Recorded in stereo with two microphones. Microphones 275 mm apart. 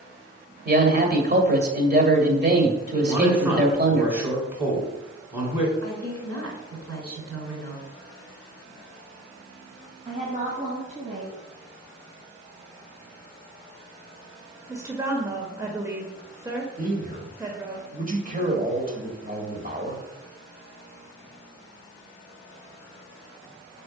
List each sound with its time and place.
0.7 s a man speaking: 40° right (ahead or behind), 1.6 m
3.0 s a man speaking: 5° right (ahead or behind), 3 m
5.8 s a woman speaking: 65° right (ahead or behind), 2.5 m
10.1 s a woman speaking: 30° right (ahead or behind), 1.6 m
14.7 s a woman speaking: 10° right (ahead or behind), 1.0 m
16.8 s a man speaking: 30° right (ahead or behind), 1.8 m